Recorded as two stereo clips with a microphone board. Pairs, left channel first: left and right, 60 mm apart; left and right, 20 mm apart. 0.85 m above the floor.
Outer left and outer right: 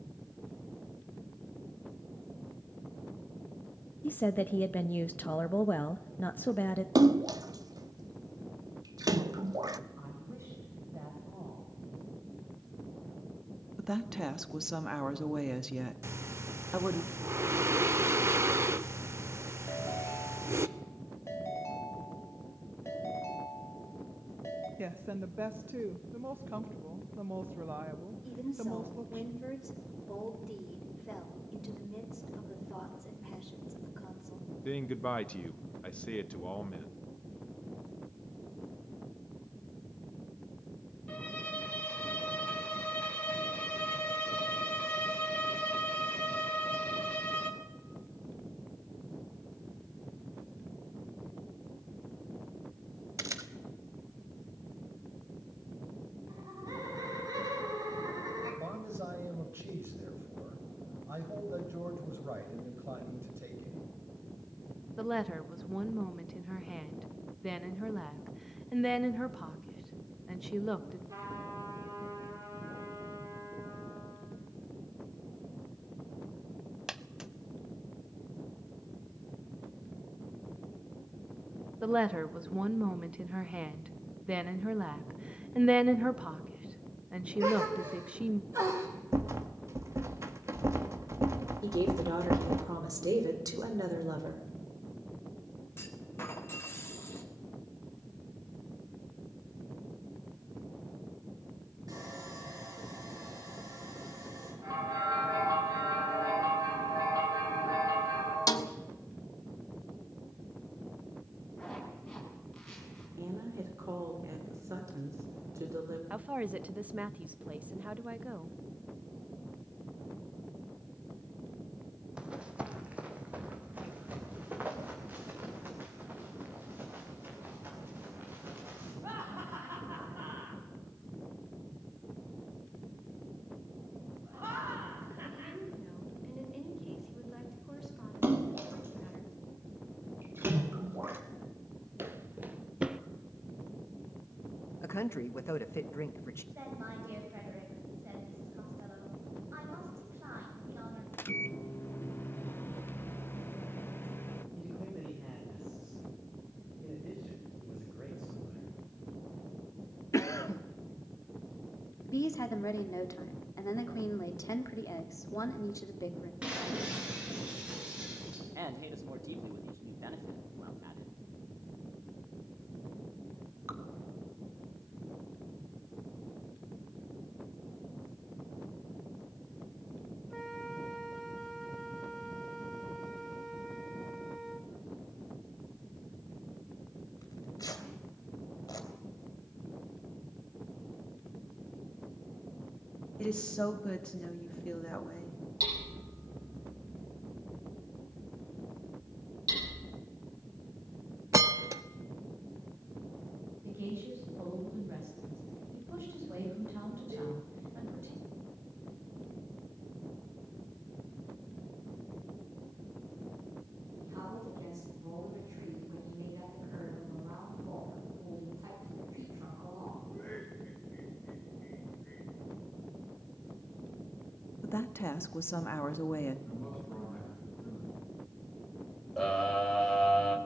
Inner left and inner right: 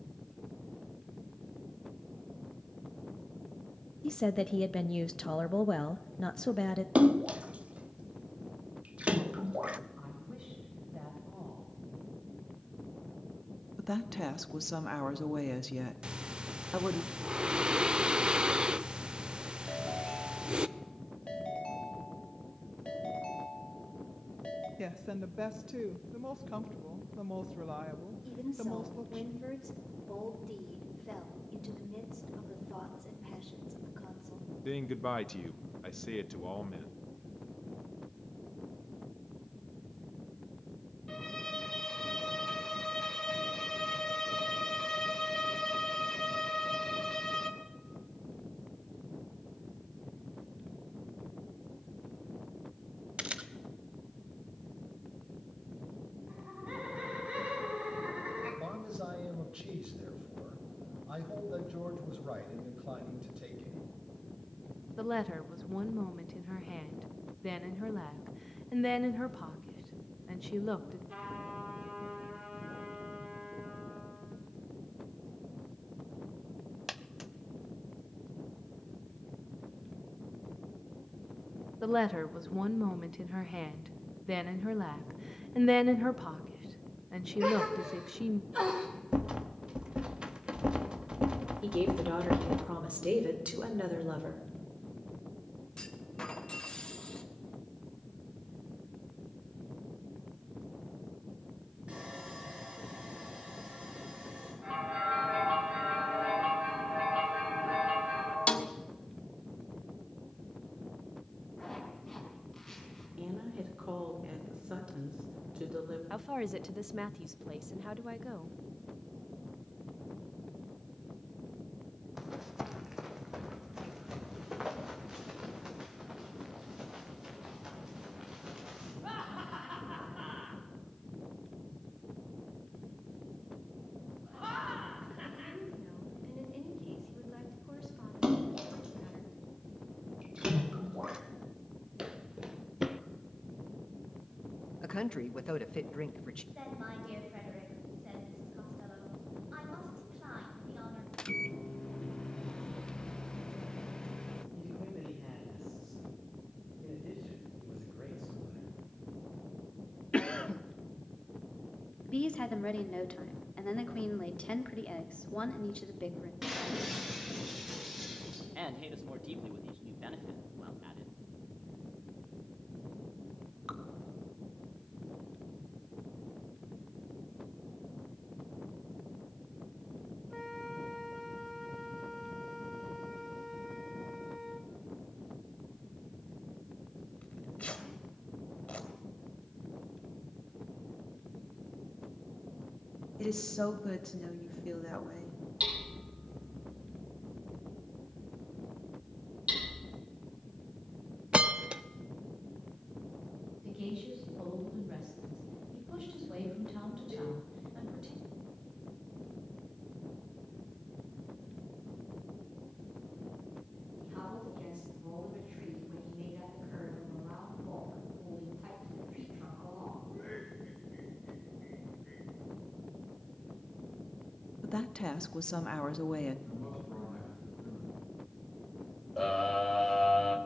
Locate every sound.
4.0 s a woman speaking: 30° left (ahead or behind), 0.7 m
7.0 s a splash: 85° right, 0.8 m
10.0 s a woman speaking: 50° right (ahead or behind), 5.5 m
13.8 s a woman speaking: 5° right (ahead or behind), 1.2 m
16.0 s breathing: 45° right (ahead or behind), 0.6 m
19.7 s a ringtone: 45° left (ahead or behind), 3 m
24.8 s a woman speaking: 35° right (ahead or behind), 0.6 m
28.2 s a woman speaking: 5° right (ahead or behind), 3 m
34.6 s a man speaking: 20° left (ahead or behind), 0.6 m
41.1 s a violin: 25° left (ahead or behind), 2.5 m
53.2 s a camera shutter: 60° right (ahead or behind), 1.0 m
56.3 s laughter: 80° right, 5.5 m
58.6 s a man speaking: 40° right (ahead or behind), 4.5 m
65.0 s a woman speaking: centre (ahead or behind), 1.0 m
71.1 s a trumpet: 60° right (ahead or behind), 6 m
76.9 s a dropped coin: 10° right (ahead or behind), 0.7 m
81.8 s a woman speaking: 15° right (ahead or behind), 1.1 m
87.4 s a gasp: 55° right (ahead or behind), 4.5 m
89.1 s a rattle: 50° right (ahead or behind), 1.3 m
91.6 s a woman speaking: 75° right (ahead or behind), 3.5 m
95.8 s a clunk: 40° left (ahead or behind), 2 m
101.9 s sawing: 75° right (ahead or behind), 9 m
104.6 s a bell: 90° right, 6.5 m
108.5 s a snare drum: 80° left, 1.4 m
111.6 s a zipper: 5° left (ahead or behind), 9 m
113.2 s a woman speaking: 55° right (ahead or behind), 2.5 m
116.1 s a woman speaking: 20° right (ahead or behind), 0.6 m
122.2 s running footsteps: 15° right (ahead or behind), 1.6 m; by 128.9 s 35° right (ahead or behind), 6.5 m
129.0 s laughter: 40° right (ahead or behind), 7 m
135.2 s a woman speaking: 5° right (ahead or behind), 4 m
138.2 s a splash: 40° right (ahead or behind), 2 m
142.0 s footsteps: 40° right (ahead or behind), 1.1 m; by 143.0 s 15° right (ahead or behind), 0.8 m
144.8 s a man speaking: 45° left (ahead or behind), 1.0 m
146.6 s a woman speaking: 45° right (ahead or behind), 5.5 m
151.1 s a microwave: 35° left (ahead or behind), 0.5 m
154.6 s a man speaking: 10° right (ahead or behind), 5 m
160.1 s a cough: 60° left (ahead or behind), 1.3 m
162.1 s a woman speaking: 60° left (ahead or behind), 1.8 m
166.4 s breaking glass: 20° right (ahead or behind), 8 m
168.6 s a man speaking: 55° right (ahead or behind), 1.6 m
173.7 s dripping: 40° right (ahead or behind), 1.2 m
180.3 s a flute: 5° left (ahead or behind), 1.5 m
187.2 s tearing paper: 85° left, 2.5 m
193.2 s a woman speaking: 15° left (ahead or behind), 1.9 m
195.6 s hammering: 80° right, 6.5 m
201.3 s a bell: 55° right (ahead or behind), 1.0 m
203.6 s a woman speaking: 40° right (ahead or behind), 6 m
207.1 s a cowbell: 55° right (ahead or behind), 8 m
214.0 s a woman speaking: 70° right (ahead or behind), 9.5 m
220.1 s laughter: 15° left (ahead or behind), 4 m
224.6 s a woman speaking: 40° left (ahead or behind), 1.3 m
226.4 s a man speaking: 10° left (ahead or behind), 9 m
229.2 s a scream: 10° left (ahead or behind), 4 m